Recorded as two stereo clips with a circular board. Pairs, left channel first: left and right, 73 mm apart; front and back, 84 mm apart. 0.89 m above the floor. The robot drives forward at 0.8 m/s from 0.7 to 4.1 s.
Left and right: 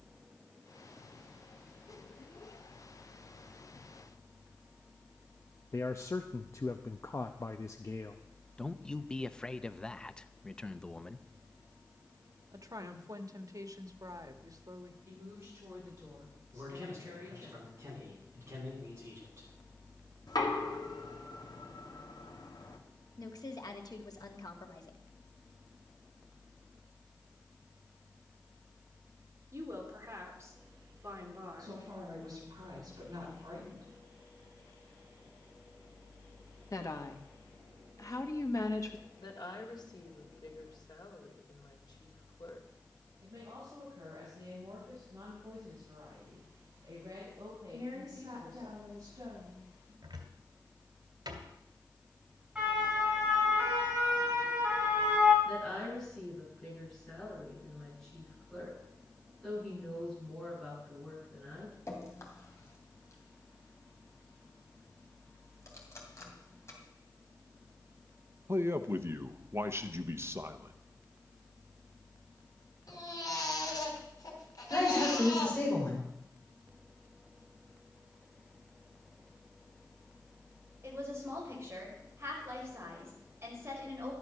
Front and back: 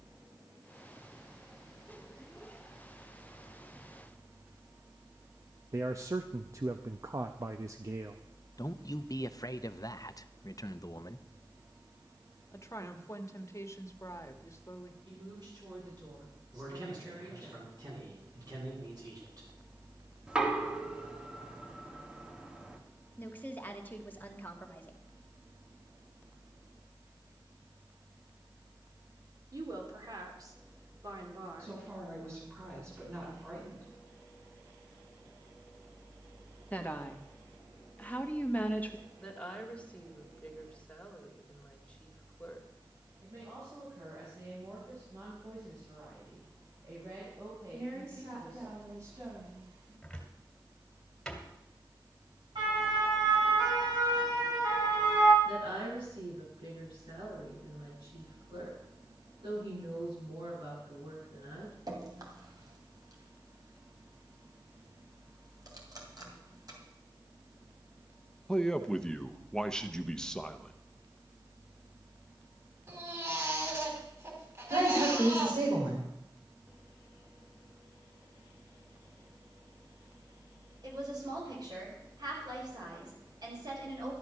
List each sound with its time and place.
5.7 s a man speaking: 130° left, 0.6 m
8.6 s a man speaking: 15° left, 0.6 m
12.5 s a woman speaking: 50° right, 1.2 m
15.1 s a woman speaking: 145° right, 9 m
16.5 s a man speaking: 140° right, 9 m
20.3 s knocking: 100° left, 1.6 m
23.2 s a woman speaking: 65° left, 1.8 m
29.5 s a woman speaking: 140° right, 3 m
31.6 s a woman speaking: 125° right, 7.5 m
36.7 s a woman speaking: 65° left, 1.5 m
39.2 s a woman speaking: 75° left, 2.5 m
43.2 s a woman speaking: 135° right, 4.5 m
47.7 s a woman speaking: 130° right, 6.5 m
50.0 s a cupboard door: 80° right, 1.9 m
52.5 s a siren: 170° right, 6.5 m; by 55.3 s 160° right, 4.5 m
55.4 s a woman speaking: 175° left, 9.5 m
61.9 s dripping: 140° left, 3 m
68.5 s a man speaking: 75° right, 0.9 m
72.9 s a baby crying: 125° left, 3.5 m
74.7 s a man speaking: 160° left, 4.5 m
80.8 s a woman speaking: 145° right, 5 m